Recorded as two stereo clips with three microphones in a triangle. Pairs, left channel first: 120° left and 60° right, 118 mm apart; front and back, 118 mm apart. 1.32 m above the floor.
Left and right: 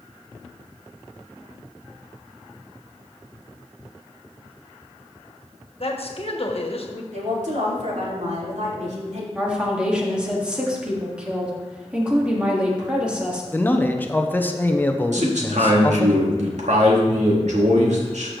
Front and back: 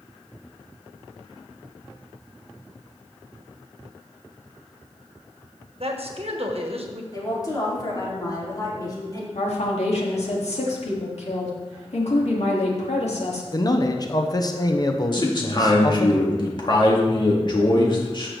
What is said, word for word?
That scandal is... They walked along for about a mile. Our foundation has had six people killed, including my late predecessor. The knowledge of this amiable weakness... Six times you deprive me of joys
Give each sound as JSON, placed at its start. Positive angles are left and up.
{"t": 5.8, "sound": "a woman speaking", "azimuth_deg": 150, "distance_m": 1.4}
{"t": 7.1, "sound": "a woman speaking", "azimuth_deg": -55, "distance_m": 3.0}
{"t": 9.3, "sound": "a woman speaking", "azimuth_deg": 20, "distance_m": 2.0}
{"t": 13.5, "sound": "a man speaking", "azimuth_deg": 50, "distance_m": 0.8}
{"t": 15.1, "sound": "a man speaking", "azimuth_deg": -50, "distance_m": 2.0}